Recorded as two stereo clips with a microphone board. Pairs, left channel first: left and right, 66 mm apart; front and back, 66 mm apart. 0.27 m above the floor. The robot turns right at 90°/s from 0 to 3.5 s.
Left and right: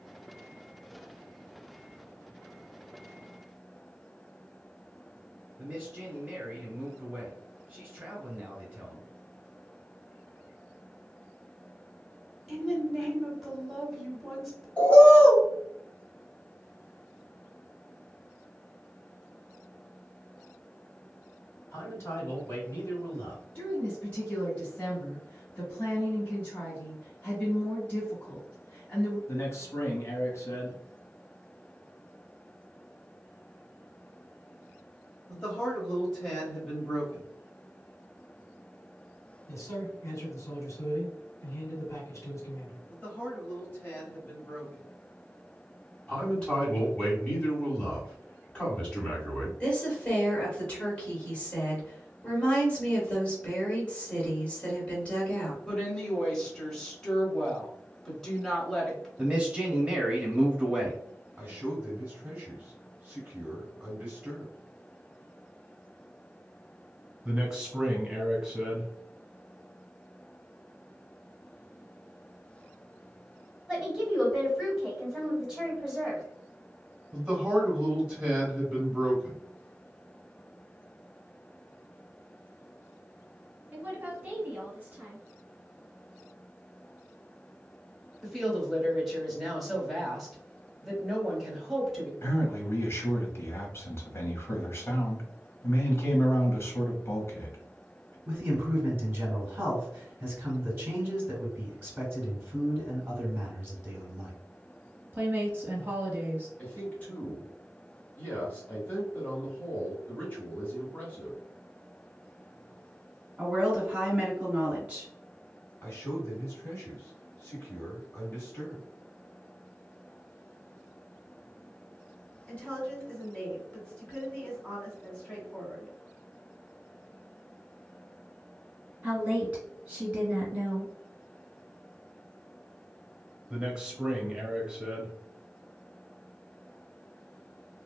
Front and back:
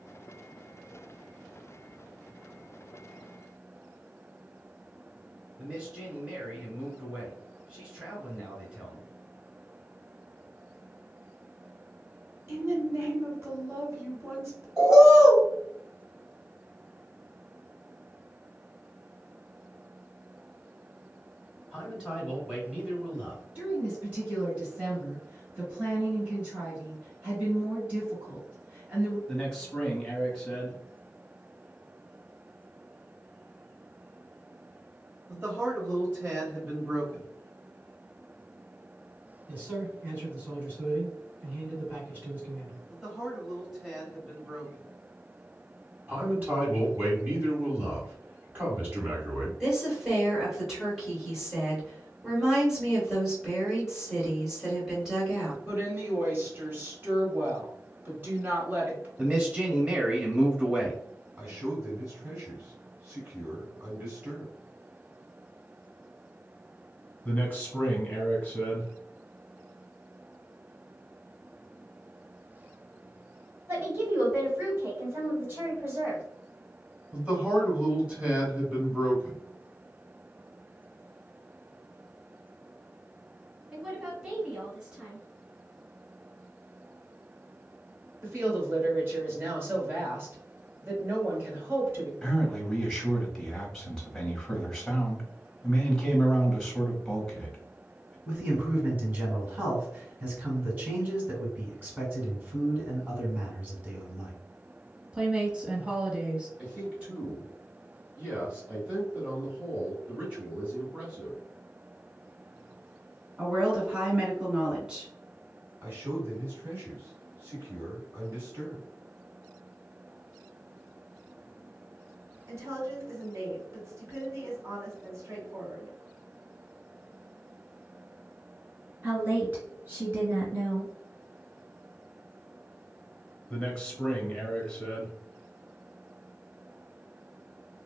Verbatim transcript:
Miss Jenny married and moved away. She's traveling now, they tell me. In the name of the love you once... Oh! Time and tide won't wait, neither will love. During this particular December, the planning and contriving had been more difficult, and the... The next spring, Eric said... But the heart of little Tad had been broken. Yes, sir, answered the soldier smoothly, and handed the package to his commander. But the heart of little Tad had been broken. Time and tide won't wait, neither will love. Come, Mister Mackerwood. This affair of the turkey, he said, reminds me of those buried cities that have been dug out. Put in the oysters, stir well, but do not let it... The Miss Jenny married and moved away. I showed them his treasures, secure, undisturbed. The next spring, Eric said... Let me give you a bit of fruitcake and some of the cherry preserve. But the heart of little Tad had been broken. And what about Davy all this time? The field of literature is now so vast that no one can hope to... Apparently reassured at the absence of any further sound, the man came around a sort of bulkhead. With the improvement in general health has come the changes that would be expected in food and other matters of daily life. Playmates and holidays. I think, too. Yes, I think that on the whole, the ritual is impressive. A world of high medical knowledge. I showed them his treasures, secure, undisturbed. Intelligence is innate, but stupidity is honest and straightforward. How late, she did not know. The next spring, Eric said,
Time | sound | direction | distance
5.6 | a man speaking | 135° right | 1.7 m
12.5 | a woman speaking | 175° right | 1.6 m
14.8 | a bird | 105° left | 1.1 m
21.7 | a man speaking | 105° left | 1.9 m
23.6 | a woman speaking | 135° left | 1.6 m
29.3 | a man speaking | 85° left | 1.4 m
35.3 | a man speaking | 150° left | 1.3 m
39.5 | a man speaking | 120° left | 1.9 m
42.9 | a man speaking | 100° left | 1.7 m
46.1 | a man speaking | 155° left | 1.6 m
49.6 | a woman speaking | 115° left | 1.4 m
55.7 | a woman speaking | 165° left | 1.2 m
59.2 | a man speaking | 140° right | 1.1 m
61.4 | a man speaking | 140° right | 1.4 m
67.2 | a man speaking | 25° right | 1.3 m
73.7 | a woman speaking | 165° right | 1.6 m
77.1 | a man speaking | 150° right | 1.6 m
83.7 | a woman speaking | 115° right | 1.2 m
88.2 | a woman speaking | 175° right | 1.4 m
92.2 | a man speaking | 85° left | 1.3 m
98.3 | a man speaking | 140° right | 1.3 m
105.1 | a woman speaking | 120° right | 1.0 m
106.6 | a man speaking | 125° left | 1.8 m
113.4 | a woman speaking | 125° right | 1.4 m
115.8 | a man speaking | 130° left | 1.9 m
122.5 | a woman speaking | 150° left | 1.5 m
129.0 | a woman speaking | 140° right | 1.8 m
133.5 | a man speaking | 40° right | 0.9 m